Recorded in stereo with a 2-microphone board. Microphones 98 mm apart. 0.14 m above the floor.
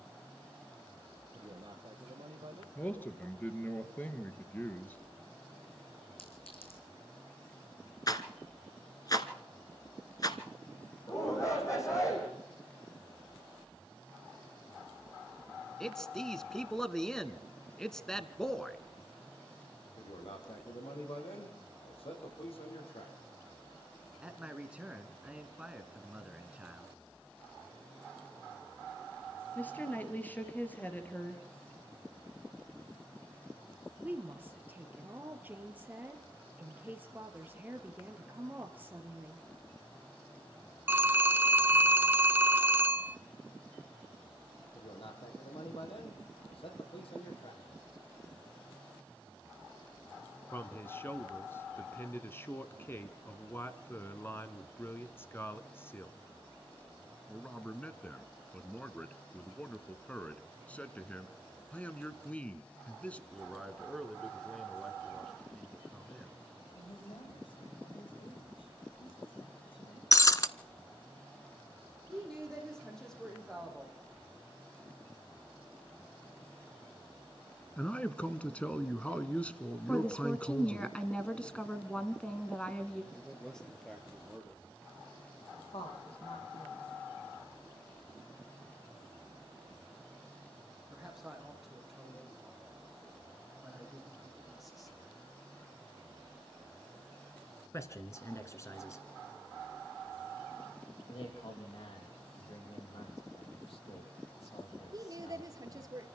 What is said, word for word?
Most of them didn't know a thing we could use. It's these people of the inn. It's that boy. If you're not back with the money by then, I'll set the police on your track. At my return, I inquired for the mother and child. Mister Knightley shook his head at her. We must have taken all Jane said, in case Father's hair began to come off suddenly. If you're not back with the money by then, set the police on your track. From his shoulders depended a short cape of white fur lined with brilliant scarlet silk. Robert met them, but Margaret, with wonderful courage, said to him, "I am your queen, and this..." He arrived early because Lena liked to watch the people come in. He knew that his hunches were infallible. And I have come to tell you how useful For your this pine fourteen year, are. I never discovered one thing that I have used. He won't lessen the fact of his murder. The fog was not thin. Perhaps I ought to have told anyone that before, but I didn't think it necessary. Questions and exercises. They had called me mad to bring Lynn Hunt, but I understood and saw that I was He knew sad. that his hunches were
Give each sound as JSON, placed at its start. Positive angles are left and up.
{"t": 1.3, "sound": "a man speaking", "side_deg": -40, "distance_m": 1.6}
{"t": 2.8, "sound": "a man speaking", "side_deg": 20, "distance_m": 1.9}
{"t": 6.2, "sound": "a clink", "side_deg": 65, "distance_m": 4.5}
{"t": 8.1, "sound": "a rattle", "side_deg": 40, "distance_m": 1.4}
{"t": 11.1, "sound": "a shout", "side_deg": 30, "distance_m": 7.0}
{"t": 15.8, "sound": "a man speaking", "side_deg": 5, "distance_m": 1.1}
{"t": 20.0, "sound": "a man speaking", "side_deg": 75, "distance_m": 5.5}
{"t": 24.2, "sound": "a man speaking", "side_deg": -10, "distance_m": 1.6}
{"t": 29.6, "sound": "a woman speaking", "side_deg": 15, "distance_m": 3.0}
{"t": 34.0, "sound": "a woman speaking", "side_deg": -20, "distance_m": 2.5}
{"t": 40.9, "sound": "a phone ringing", "side_deg": -20, "distance_m": 0.7}
{"t": 44.7, "sound": "a man speaking", "side_deg": 70, "distance_m": 4.0}
{"t": 50.5, "sound": "a man speaking", "side_deg": 25, "distance_m": 1.1}
{"t": 57.3, "sound": "a man speaking", "side_deg": 15, "distance_m": 1.1}
{"t": 63.3, "sound": "a man speaking", "side_deg": 5, "distance_m": 1.8}
{"t": 66.8, "sound": "a woman speaking", "side_deg": 65, "distance_m": 8.0}
{"t": 70.1, "sound": "breaking glass", "side_deg": 35, "distance_m": 0.7}
{"t": 72.1, "sound": "a woman speaking", "side_deg": 5, "distance_m": 7.5}
{"t": 77.8, "sound": "a man speaking", "side_deg": 15, "distance_m": 1.1}
{"t": 79.9, "sound": "a woman speaking", "side_deg": 10, "distance_m": 1.5}
{"t": 83.1, "sound": "a man speaking", "side_deg": 5, "distance_m": 3.0}
{"t": 85.6, "sound": "a woman speaking", "side_deg": 70, "distance_m": 5.5}
{"t": 90.9, "sound": "a man speaking", "side_deg": -5, "distance_m": 6.5}
{"t": 97.7, "sound": "a man speaking", "side_deg": 30, "distance_m": 2.0}
{"t": 101.1, "sound": "a man speaking", "side_deg": 65, "distance_m": 5.0}
{"t": 104.9, "sound": "a woman speaking", "side_deg": -40, "distance_m": 2.5}